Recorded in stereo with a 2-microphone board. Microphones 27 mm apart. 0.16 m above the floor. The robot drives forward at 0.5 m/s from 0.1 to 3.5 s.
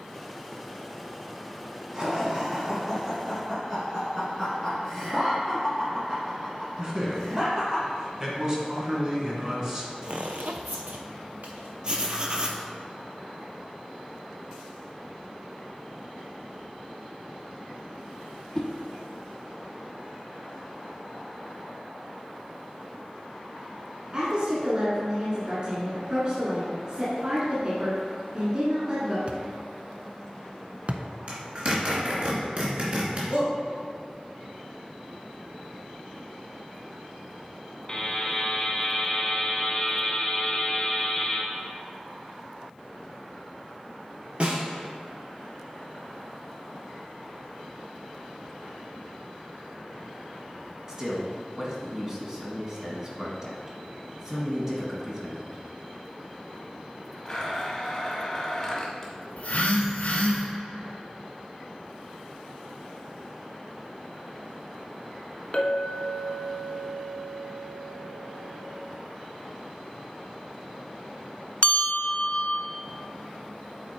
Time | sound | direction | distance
1.9 | laughter | 20° right (ahead or behind) | 1.4 m
6.8 | a man speaking | 25° right (ahead or behind) | 1.9 m
10.0 | footsteps | 30° right (ahead or behind) | 0.5 m
11.8 | writing | 40° right (ahead or behind) | 1.0 m
18.6 | a whoosh | 20° left (ahead or behind) | 1.2 m
24.1 | a woman speaking | 35° right (ahead or behind) | 1.9 m
29.3 | a thud | 50° right (ahead or behind) | 0.6 m
31.3 | a zipper | 50° right (ahead or behind) | 2.5 m
33.3 | a shout | 55° right (ahead or behind) | 1.9 m
37.9 | a buzzer | 25° left (ahead or behind) | 1.2 m
44.4 | a snare drum | 50° right (ahead or behind) | 2 m
50.9 | a man speaking | 25° right (ahead or behind) | 1.6 m
57.2 | a blender | 20° left (ahead or behind) | 1.8 m
59.4 | a phone buzzing | 55° left (ahead or behind) | 2 m
65.5 | a clink | 40° left (ahead or behind) | 0.8 m
71.6 | a bell | 45° left (ahead or behind) | 0.6 m